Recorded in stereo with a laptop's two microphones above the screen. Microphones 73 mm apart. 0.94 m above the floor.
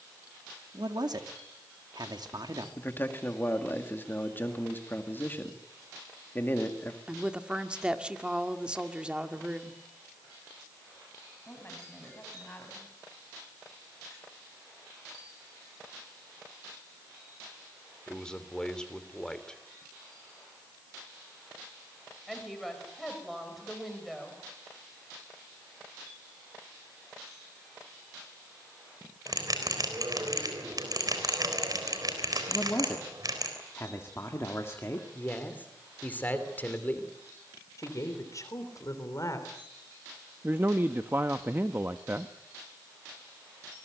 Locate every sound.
0.7 s a man speaking: 70° right (ahead or behind), 2.5 m
2.8 s a man speaking: 30° left (ahead or behind), 2 m
7.1 s a woman speaking: 15° right (ahead or behind), 2.5 m
11.4 s a woman speaking: 25° left (ahead or behind), 6.5 m
18.1 s a man speaking: 10° left (ahead or behind), 3 m
22.3 s a woman speaking: centre (ahead or behind), 5 m
29.3 s a bell: 60° right (ahead or behind), 3.5 m
32.5 s a man speaking: 35° left (ahead or behind), 1.6 m
35.1 s a man speaking: 25° left (ahead or behind), 2.5 m
37.8 s a woman speaking: 50° left (ahead or behind), 3 m
40.4 s a man speaking: 30° right (ahead or behind), 1.0 m